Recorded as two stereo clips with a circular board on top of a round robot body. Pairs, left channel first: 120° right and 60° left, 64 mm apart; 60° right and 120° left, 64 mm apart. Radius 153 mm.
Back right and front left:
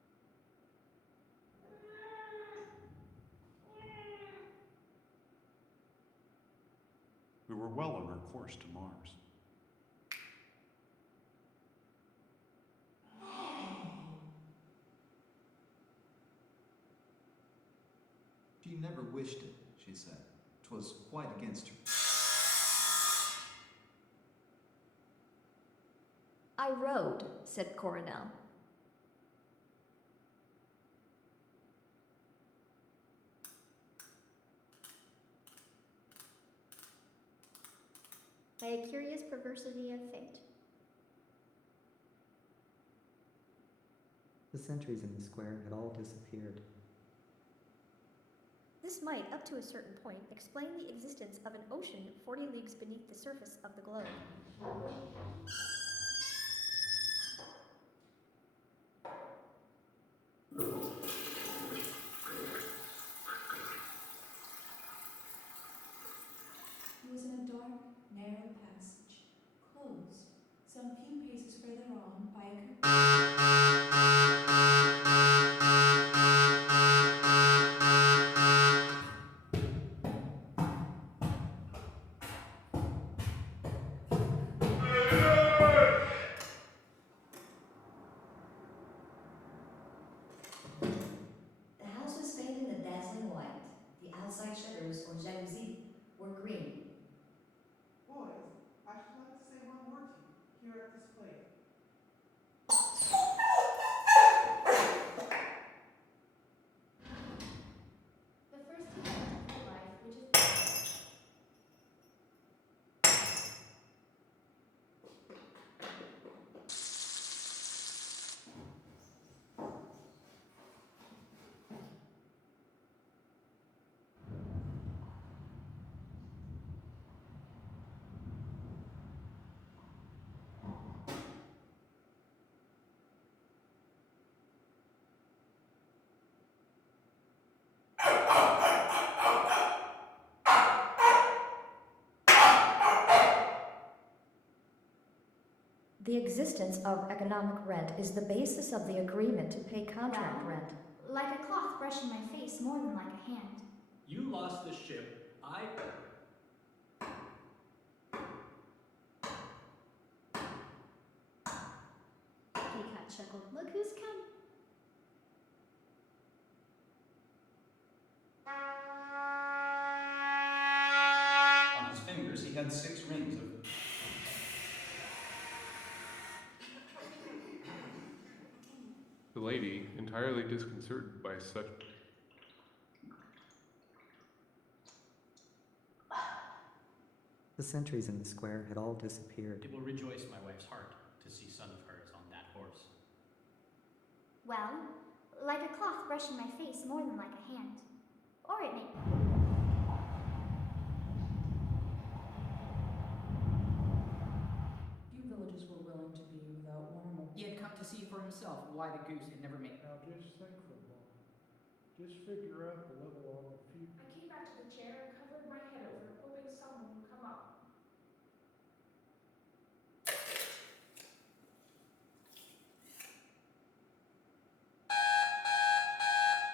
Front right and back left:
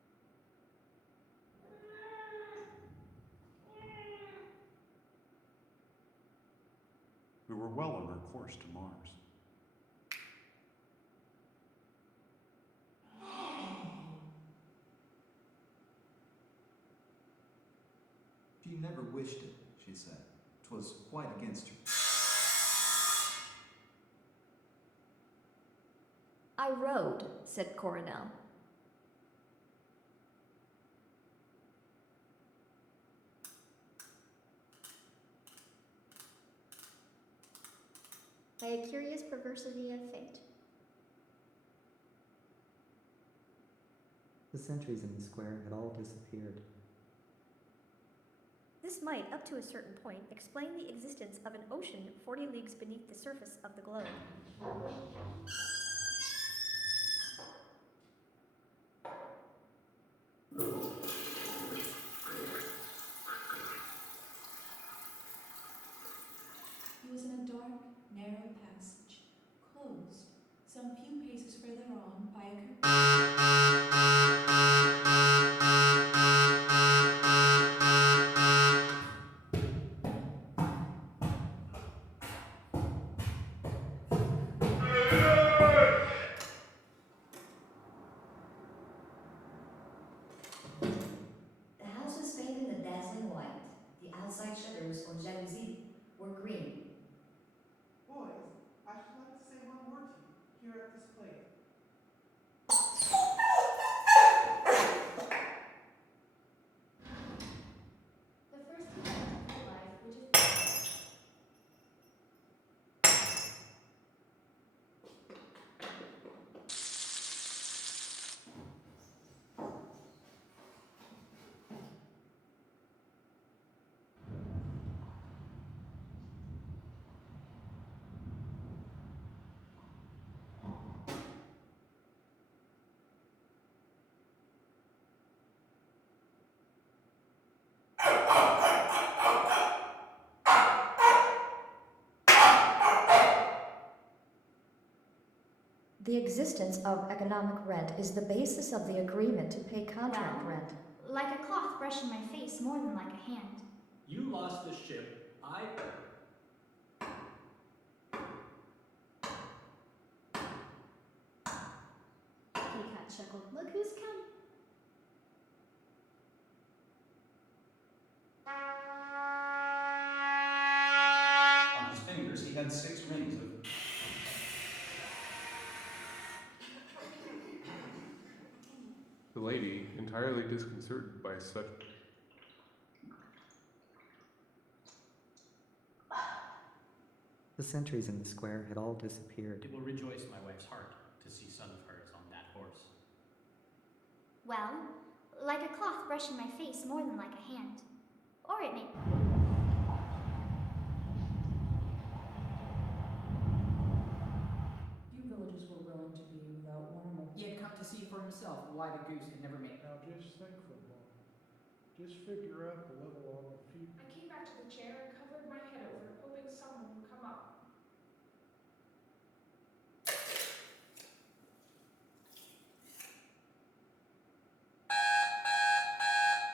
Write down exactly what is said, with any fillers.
We were well on our course to Mars. She never wished it, she said. 'Twas quite against her. I rode, said Coronel. By a curious perversity of fate. The sentries in the square had all disappeared. This might, up to a certain point, explain the existence of an ocean forty leagues beneath the surface of the globe. He was in a dark, narrow passage, closed, some few paces further on by a curtain. Outside shutters or jalousies were green. Boys, I should like to say one word to you here at this plate. The first event of life, which is the existence of economic rent is the basis of the agreement to pay contract well, rent. Like a cloth brushing my face more than like a hand. You lost the ship. I... Peacock chuckled. Look who's come. On his fingers he had six rings of... The lady, entirely disconcerted by such... The sentries in the square had all disappeared. It will rejoice my wife's heart to see son of hers on that horse. Well, like a cloth brushing my face more than like a hand. Or it may... Few villages were willing to be without one or more. He had come to see for himself why the goose had never made. Now just think for a moment. Just figure out the level of the few. I came back to the chair and covered my head over it, hoping someone would come up.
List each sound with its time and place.
1.5 s a cat meowing: 110° left, 2.5 m; by 4.8 s 145° left, 0.7 m
7.5 s a man speaking: 40° right, 0.8 m
10.1 s a finger snap: 90° left, 0.7 m
13.0 s a gasp: 175° right, 3.5 m
18.6 s a man speaking: 20° right, 1.2 m
21.9 s sawing: 110° right, 2.5 m
26.6 s a woman speaking: 175° left, 0.6 m
33.4 s cutlery clinking: 175° left, 0.7 m
38.6 s a woman speaking: 100° left, 0.9 m
44.5 s a man speaking: 140° left, 0.6 m
48.8 s a woman speaking: 70° left, 0.6 m
54.0 s a squeak: 175° right, 2.5 m
57.4 s a clink: 125° right, 1.8 m
60.5 s a toilet flushing: 70° right, 1.5 m
67.0 s a woman speaking: 165° right, 2.5 m
72.8 s an alarm: 100° left, 2 m
79.0 s footsteps: 70° right, 2 m; by 85.7 s 95° right, 6.5 m
84.8 s singing: 145° left, 1.4 m
86.4 s a sliding door: 110° left, 0.7 m
91.8 s a woman speaking: 110° right, 3 m
98.1 s a woman speaking: 145° right, 3 m
102.7 s a dog barking: 75° left, 0.8 m
105.3 s a clap: 120° right, 3 m
107.0 s a drawer: 135° left, 2.5 m
108.5 s a woman speaking: 65° right, 4 m
110.3 s breaking glass: 175° right, 1.2 m
115.0 s running footsteps: 150° right, 4 m; by 116.6 s 135° right, 5 m
116.7 s frying: 145° right, 0.6 m
118.5 s running footsteps: 145° right, 4 m; by 121.9 s 115° right, 3.5 m
124.2 s a rattle: 140° right, 2.5 m
131.1 s a drawer: 85° left, 0.8 m
138.0 s a dog barking: 125° left, 3 m
142.3 s a clap: 85° right, 0.8 m
146.0 s a woman speaking: 110° left, 0.9 m
150.1 s a woman speaking: 140° right, 1.6 m
154.1 s a man speaking: 140° left, 1.8 m
155.8 s chopping: 165° right, 3.5 m
162.7 s a woman speaking: 140° left, 1.1 m
168.5 s a trumpet: 110° left, 1.4 m
171.7 s a man speaking: 60° right, 3 m
173.6 s sawing: 140° right, 2 m
176.5 s throat clearing: 145° left, 0.8 m
179.3 s a man speaking: 50° right, 0.7 m
181.8 s a gasp: 145° left, 1.9 m
187.6 s a man speaking: 110° right, 0.6 m
189.6 s a man speaking: 10° right, 1.0 m
194.4 s a woman speaking: 145° right, 1.1 m
198.9 s a rattle: 140° right, 2 m
205.1 s a woman speaking: 150° left, 2.5 m
207.4 s a man speaking: 40° right, 1.8 m
209.8 s a man speaking: 165° right, 1.1 m
214.0 s a woman speaking: 140° right, 3.5 m
220.1 s chewing: 60° right, 1.4 m
224.9 s an alarm clock: 120° right, 1.0 m